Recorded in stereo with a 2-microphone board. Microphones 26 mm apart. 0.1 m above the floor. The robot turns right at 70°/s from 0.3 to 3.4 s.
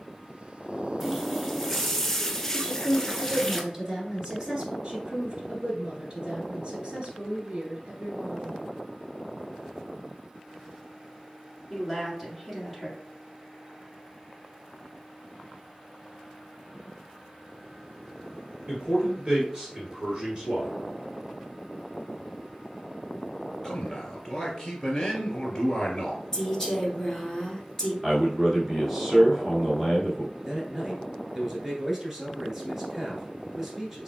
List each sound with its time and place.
1.0 s a running tap: 10° right (ahead or behind), 0.9 m; by 3.6 s 15° left (ahead or behind), 0.9 m
2.6 s a woman speaking: 160° left, 1.8 m; by 4.7 s 145° right, 1.8 m
4.8 s a woman speaking: 30° right (ahead or behind), 1.4 m
11.7 s a woman speaking: 10° right (ahead or behind), 1.7 m
18.7 s a man speaking: 20° right (ahead or behind), 1.7 m
23.6 s a man speaking: 10° left (ahead or behind), 1.8 m
26.3 s a woman speaking: 25° left (ahead or behind), 1.2 m
28.0 s a man speaking: 10° right (ahead or behind), 1.2 m
30.4 s a man speaking: 10° right (ahead or behind), 1.2 m